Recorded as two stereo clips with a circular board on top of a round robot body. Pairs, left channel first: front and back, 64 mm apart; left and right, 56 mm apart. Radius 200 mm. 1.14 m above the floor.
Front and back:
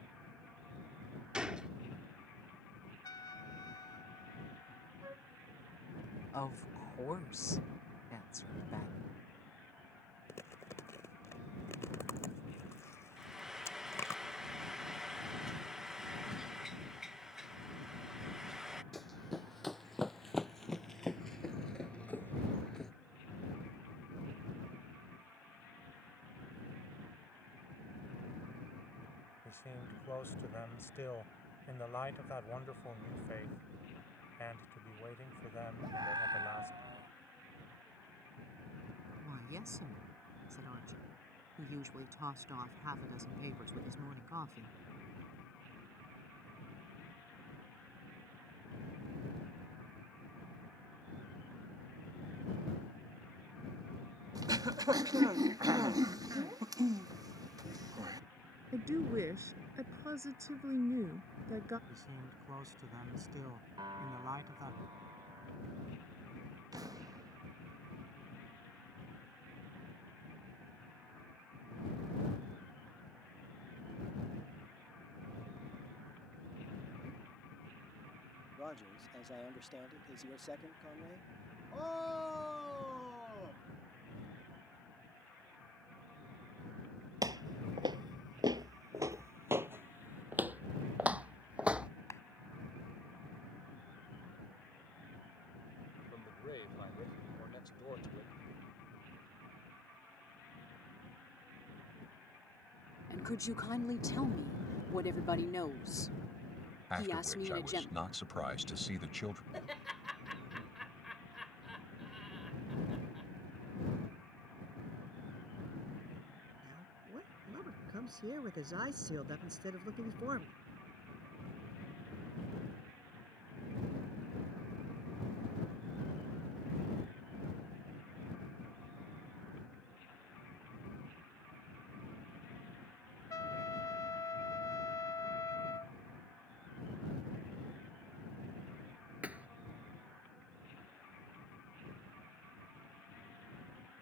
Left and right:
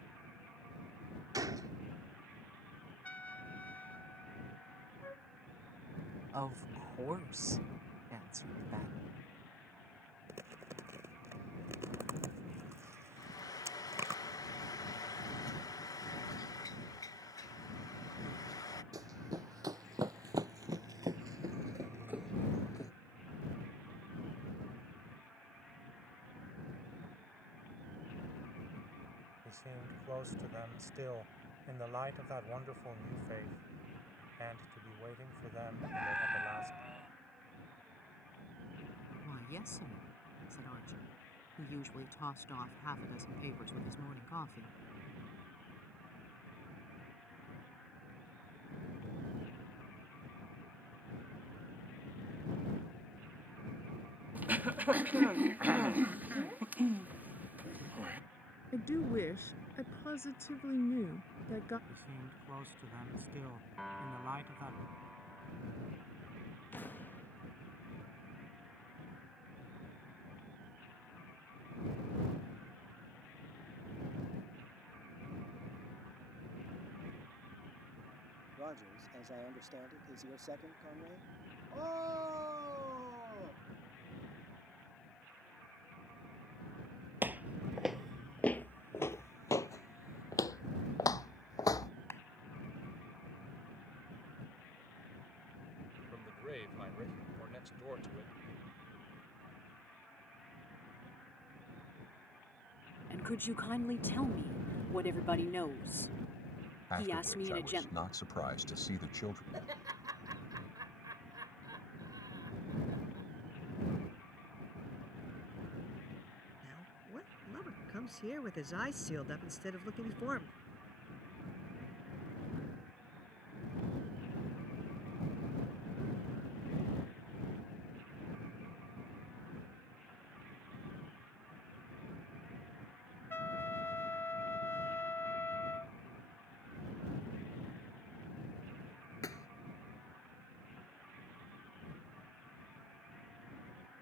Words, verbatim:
Of course, answered Fanny. He seemed close to them still in the light of that wonderful new faith, and to be waiting for them in their everlasting. Why, yes, sir, said Archie, who usually tossed off half a dozen papers with his morning coffee. I do wish I positively knew that God... He seemed close to them still, in the light of that... Rogers, as I understand it, is your second, Conway? Oh! Heinrich, or next door to it. And could you kindly tell me what everybody knows? After he asked me in a gent- I was not surprised to see the children. Now, what lover comes here with his eyes sealed up instead of looking before him?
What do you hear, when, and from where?
1.3 s a gunshot: 100° right
3.0 s a trumpet: 25° left
5.0 s a flute: 140° left
6.3 s a woman speaking: 50° right
10.3 s chewing: 50° right
13.2 s frying: 95° left
18.9 s running footsteps: 85° right; by 22.9 s 85° left
29.4 s a man speaking: 55° right
35.8 s a scream: 165° right
39.2 s a woman speaking: 135° left
54.4 s throat clearing: 150° right
58.7 s a woman speaking: 135° left
61.9 s a man speaking: 145° right
63.8 s a piano: 175° right
66.7 s an explosion: 150° left
78.6 s a man speaking: 85° right
81.7 s a shout: 90° right
87.2 s footsteps: 150° right; by 91.9 s 105° left
92.1 s a clap: 50° left
96.1 s a man speaking: straight ahead
103.1 s a woman speaking: 40° left
106.9 s a man speaking: 90° left
109.5 s laughter: 95° right
116.6 s a man speaking: 175° right
133.3 s a trumpet: 40° left
139.2 s a thud: 110° left